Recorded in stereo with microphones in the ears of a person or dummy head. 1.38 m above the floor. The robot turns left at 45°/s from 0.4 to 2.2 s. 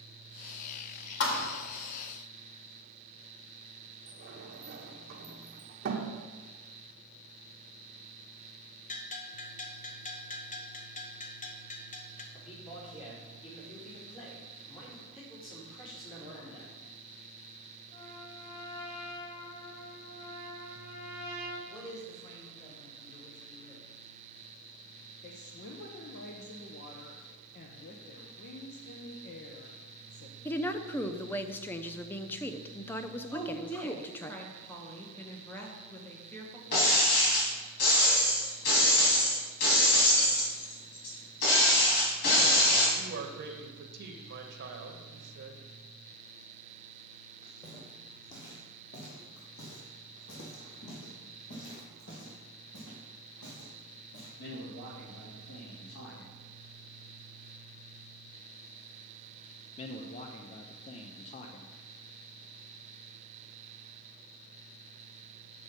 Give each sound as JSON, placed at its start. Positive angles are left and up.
{"t": 1.2, "sound": "a thud", "side_deg": 55, "distance_m": 1.2}
{"t": 4.1, "sound": "a sliding door", "side_deg": -55, "distance_m": 0.8}
{"t": 8.9, "sound": "a bell", "side_deg": 40, "distance_m": 0.7}
{"t": 12.3, "sound": "a man speaking", "side_deg": 30, "distance_m": 4.0}
{"t": 17.9, "sound": "a trumpet", "side_deg": 45, "distance_m": 2.5}
{"t": 21.7, "sound": "a man speaking", "side_deg": 35, "distance_m": 2.5}
{"t": 25.2, "sound": "a woman speaking", "side_deg": 50, "distance_m": 0.8}
{"t": 30.4, "sound": "a woman speaking", "side_deg": 15, "distance_m": 0.6}
{"t": 33.3, "sound": "a woman speaking", "side_deg": 15, "distance_m": 1.5}
{"t": 36.7, "sound": "breaking glass", "side_deg": 60, "distance_m": 3.5}
{"t": 43.0, "sound": "a woman speaking", "side_deg": -65, "distance_m": 1.0}
{"t": 47.4, "sound": "footsteps", "side_deg": 30, "distance_m": 2.5}
{"t": 54.4, "sound": "a man speaking", "side_deg": 60, "distance_m": 2.0}
{"t": 59.8, "sound": "a man speaking", "side_deg": 35, "distance_m": 0.6}